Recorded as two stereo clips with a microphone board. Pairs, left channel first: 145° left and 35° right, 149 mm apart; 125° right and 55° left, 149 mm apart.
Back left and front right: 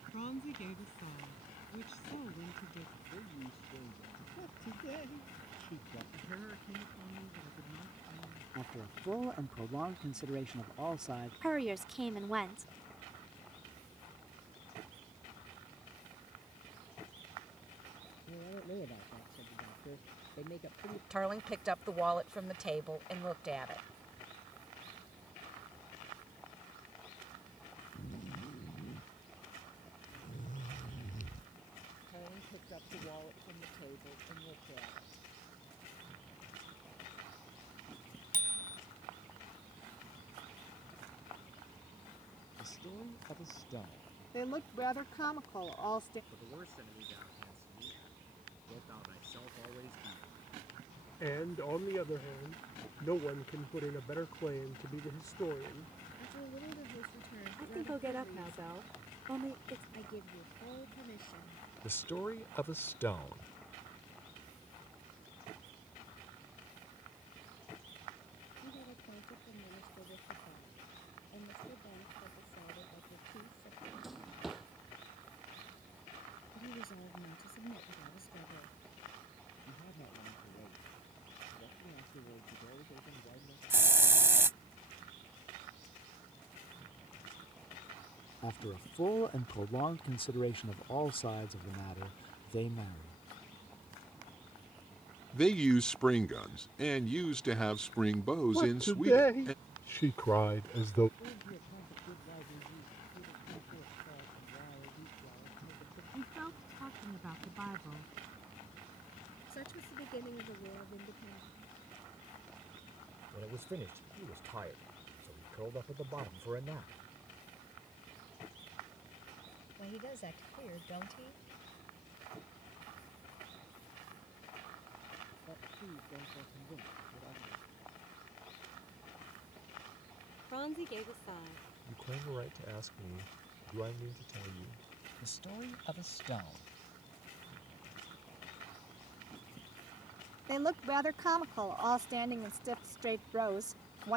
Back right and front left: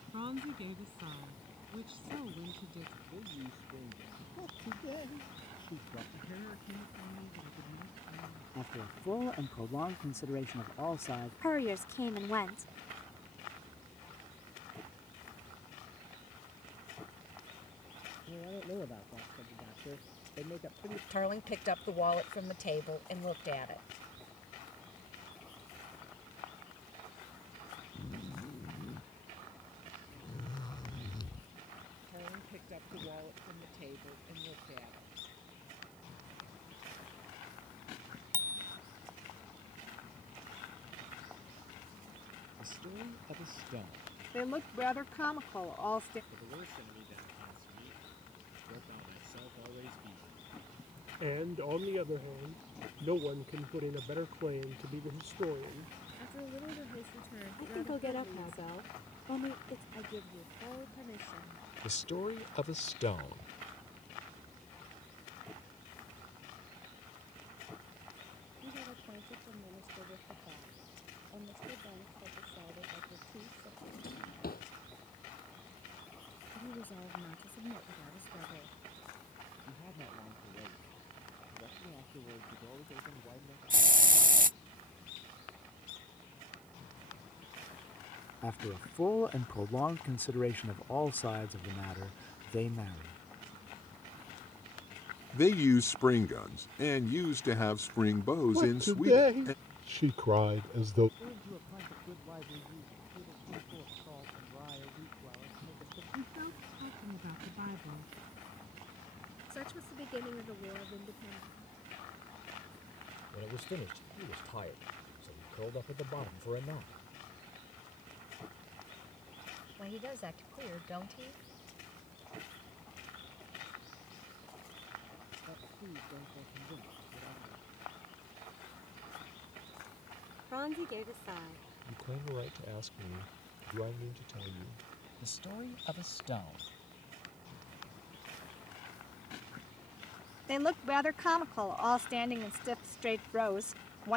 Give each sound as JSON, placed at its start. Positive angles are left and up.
{"t": 0.1, "sound": "a woman speaking", "azimuth_deg": 110}
{"t": 3.0, "sound": "a man speaking", "azimuth_deg": 100}
{"t": 4.4, "sound": "a man speaking", "azimuth_deg": 175}
{"t": 6.1, "sound": "a man speaking", "azimuth_deg": -115}
{"t": 8.6, "sound": "a man speaking", "azimuth_deg": -105}
{"t": 11.4, "sound": "a woman speaking", "azimuth_deg": -115}
{"t": 18.3, "sound": "a man speaking", "azimuth_deg": 155}
{"t": 21.1, "sound": "a woman speaking", "azimuth_deg": -120}
{"t": 27.9, "sound": "a zipper", "azimuth_deg": 175}
{"t": 32.1, "sound": "a woman speaking", "azimuth_deg": 85}
{"t": 38.3, "sound": "a bicycle bell", "azimuth_deg": 130}
{"t": 42.6, "sound": "a man speaking", "azimuth_deg": 80}
{"t": 44.3, "sound": "a woman speaking", "azimuth_deg": 170}
{"t": 46.3, "sound": "a man speaking", "azimuth_deg": 40}
{"t": 51.2, "sound": "a man speaking", "azimuth_deg": 85}
{"t": 56.2, "sound": "a woman speaking", "azimuth_deg": 160}
{"t": 57.6, "sound": "a woman speaking", "azimuth_deg": -105}
{"t": 59.9, "sound": "a woman speaking", "azimuth_deg": 160}
{"t": 61.8, "sound": "a man speaking", "azimuth_deg": -145}
{"t": 68.6, "sound": "a woman speaking", "azimuth_deg": 125}
{"t": 73.8, "sound": "a drawer", "azimuth_deg": -125}
{"t": 76.5, "sound": "a woman speaking", "azimuth_deg": 155}
{"t": 79.6, "sound": "a man speaking", "azimuth_deg": 155}
{"t": 83.7, "sound": "a hiss", "azimuth_deg": 40}
{"t": 88.4, "sound": "a man speaking", "azimuth_deg": 165}
{"t": 95.3, "sound": "a man speaking", "azimuth_deg": -140}
{"t": 98.5, "sound": "a man speaking", "azimuth_deg": 80}
{"t": 101.2, "sound": "a man speaking", "azimuth_deg": 135}
{"t": 106.1, "sound": "a woman speaking", "azimuth_deg": 50}
{"t": 109.5, "sound": "a woman speaking", "azimuth_deg": 150}
{"t": 113.3, "sound": "a man speaking", "azimuth_deg": -105}
{"t": 119.8, "sound": "a woman speaking", "azimuth_deg": 135}
{"t": 125.5, "sound": "a man speaking", "azimuth_deg": 65}
{"t": 130.5, "sound": "a woman speaking", "azimuth_deg": 120}
{"t": 131.8, "sound": "a man speaking", "azimuth_deg": 30}
{"t": 135.2, "sound": "a man speaking", "azimuth_deg": -170}
{"t": 140.5, "sound": "a woman speaking", "azimuth_deg": -20}